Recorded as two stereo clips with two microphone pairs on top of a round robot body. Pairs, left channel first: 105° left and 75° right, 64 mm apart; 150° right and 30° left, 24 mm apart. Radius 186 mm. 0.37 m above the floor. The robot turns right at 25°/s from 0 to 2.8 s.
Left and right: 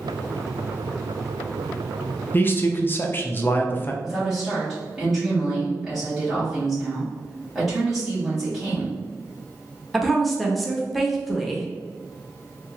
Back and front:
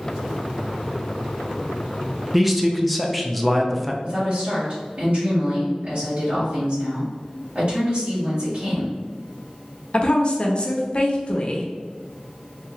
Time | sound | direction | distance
2.3 | a man speaking | 105° left | 0.8 m
4.0 | a woman speaking | 5° left | 1.9 m
9.9 | a woman speaking | 160° right | 1.1 m